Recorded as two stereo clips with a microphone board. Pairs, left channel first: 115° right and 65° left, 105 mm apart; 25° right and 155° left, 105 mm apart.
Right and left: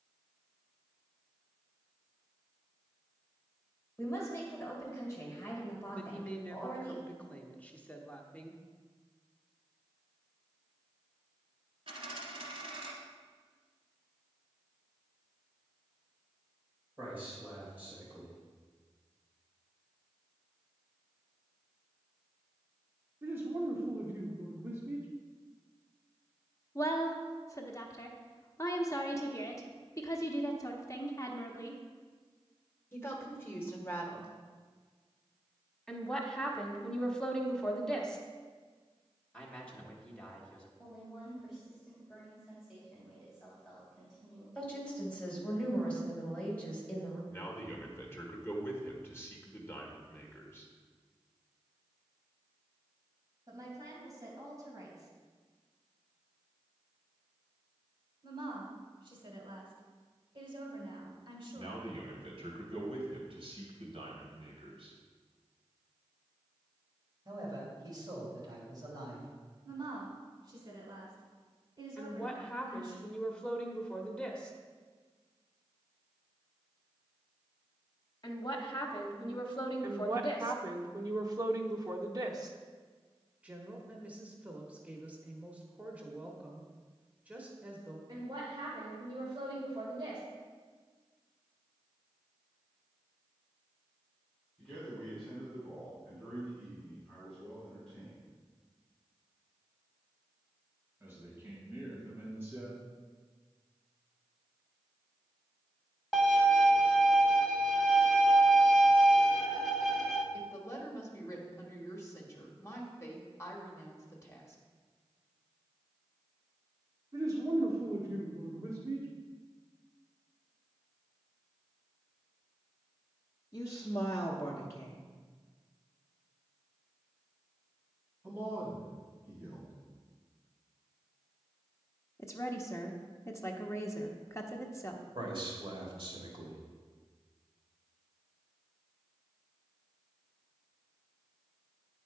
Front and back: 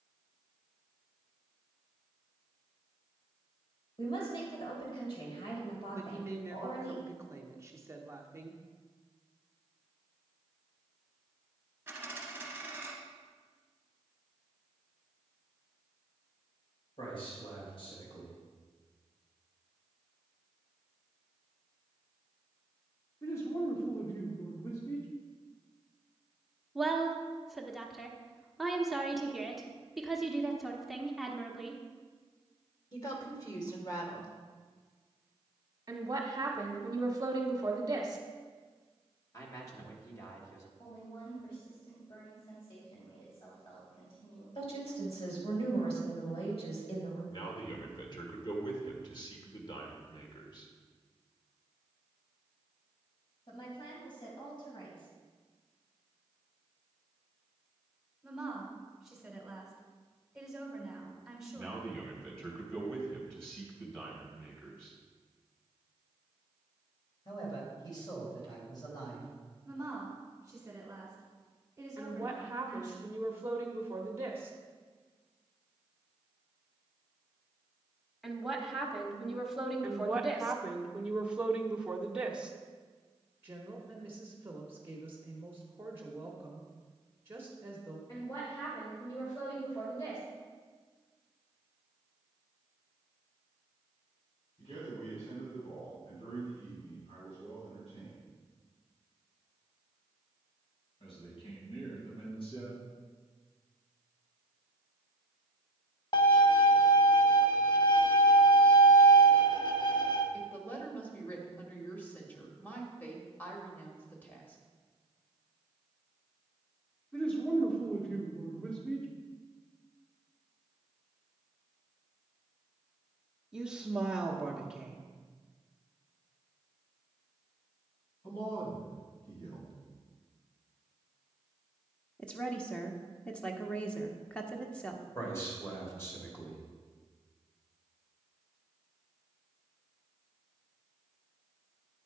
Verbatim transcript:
We must make for the open country and hide in the fog But you bank, may never or leave. come to claim it, she said, laughing. Price laughed cynically. It is wonderful of you, Lord Wisbeach. "Well," said the doctor, "I am sorry to hear it, because you do that sort of thing admirably." He felt confused and rattled. "And what happened when you were floating before the Disk?" I imagine that when he died, he was Only one persistent burning sensation made itself felt continuously. Such instances were numerous in the Middle Ages in the Now the young inventor could go with him to seek the diamond makers. But my plan will set all to rights. "Mamma," she said at last, "it is over now, I'm sure." Now the young inventor could go with him to seek the diamond makers. However, he saw that I was alive. "Mamma," she said at last, "it is And over what now, I'm happened sure." when you were floating before the Disk? And what happened when you were floating And before the what Disk? happened when you were floating before the Disk? General and Missus Phillips gave us a most cordial welcome, just as though. And what happened when you were floating before the Disk? Together we attended the ball, and during the evening I was well entertained. As they came near, the men said, "If the letter must be written under your censure, my faith, I renounce the task." It is wonderful of you, Lord Wisbeach. You smile, Barbicane. Come on, he yelled. It's ready, sir. It's like a razor, cuts of itself. Price laughed cynically.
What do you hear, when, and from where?
4.0 s a woman speaking: 50° right, 1.8 m
5.9 s a woman speaking: 170° right, 0.8 m
11.9 s a dropped coin: 85° left, 1.4 m
17.0 s a man speaking: 5° right, 2.5 m
23.2 s a man speaking: 15° left, 1.0 m
26.8 s a woman speaking: 115° right, 0.8 m
32.9 s a woman speaking: 55° right, 1.5 m
35.9 s a woman speaking: 170° left, 1.1 m
39.3 s a man speaking: 45° right, 1.3 m
40.8 s a woman speaking: 20° right, 2.5 m
44.5 s a woman speaking: 35° right, 2.5 m
47.3 s a man speaking: 50° right, 1.4 m
53.5 s a woman speaking: 15° left, 2.5 m
58.2 s a woman speaking: 75° left, 1.7 m
61.5 s a man speaking: 60° left, 3 m
67.2 s a man speaking: 25° left, 3 m
69.7 s a woman speaking: 90° left, 1.4 m
72.0 s a woman speaking: 170° right, 1.1 m
78.2 s a woman speaking: 115° right, 1.1 m
79.8 s a woman speaking: 80° left, 0.8 m
83.4 s a woman speaking: 125° left, 1.0 m
88.1 s a woman speaking: 30° left, 2 m
94.6 s a man speaking: 25° right, 3.5 m
101.0 s a man speaking: straight ahead, 2.5 m
106.1 s a violin: 25° right, 0.9 m
110.3 s a woman speaking: 80° right, 1.4 m
117.1 s a man speaking: 50° left, 1.4 m
123.5 s a woman speaking: 125° right, 0.7 m
128.2 s a man speaking: straight ahead, 3.5 m
132.2 s a woman speaking: 90° right, 0.8 m
135.2 s a man speaking: 40° left, 1.8 m